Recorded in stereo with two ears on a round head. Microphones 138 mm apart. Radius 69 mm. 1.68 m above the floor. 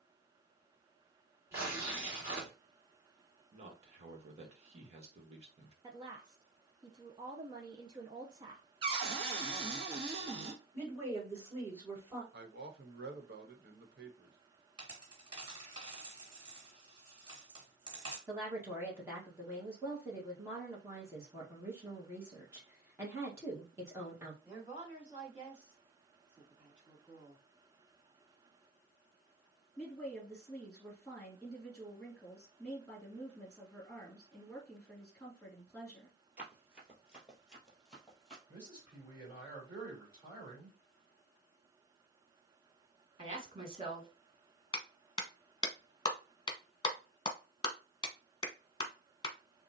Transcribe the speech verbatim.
Not, however, that he has the least thing. At last, he threw all the money into an old sack. Midway of the sleeves were fun. I've often read about it in the papers. The laboratory at the back of the wing was well fitted with modern appliances for original research, and had, too, its own out. They're goners, I guess, said the patchwork girl. Midway of the sleeves were fine, individual wrinkles made by the movements of her arms in working for his comfort and pleasure. Missus Pee-wee and I are very retiring. I ask myself,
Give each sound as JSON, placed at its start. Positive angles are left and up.
{"t": 1.5, "sound": "tearing paper", "side_deg": -15, "distance_m": 3.0}
{"t": 3.5, "sound": "a man speaking", "side_deg": -45, "distance_m": 1.5}
{"t": 5.8, "sound": "a woman speaking", "side_deg": -30, "distance_m": 0.7}
{"t": 8.8, "sound": "a cupboard door", "side_deg": -35, "distance_m": 1.1}
{"t": 10.7, "sound": "a woman speaking", "side_deg": -15, "distance_m": 3.5}
{"t": 12.3, "sound": "a man speaking", "side_deg": -70, "distance_m": 1.3}
{"t": 14.8, "sound": "a dropped coin", "side_deg": -35, "distance_m": 2.5}
{"t": 18.3, "sound": "a woman speaking", "side_deg": -15, "distance_m": 1.5}
{"t": 24.4, "sound": "a woman speaking", "side_deg": -10, "distance_m": 2.5}
{"t": 29.8, "sound": "a woman speaking", "side_deg": 5, "distance_m": 3.0}
{"t": 36.4, "sound": "running footsteps", "side_deg": -10, "distance_m": 1.8}
{"t": 38.5, "sound": "a man speaking", "side_deg": -10, "distance_m": 4.0}
{"t": 43.2, "sound": "a woman speaking", "side_deg": -35, "distance_m": 2.5}
{"t": 44.7, "sound": "a clap", "side_deg": 30, "distance_m": 1.1}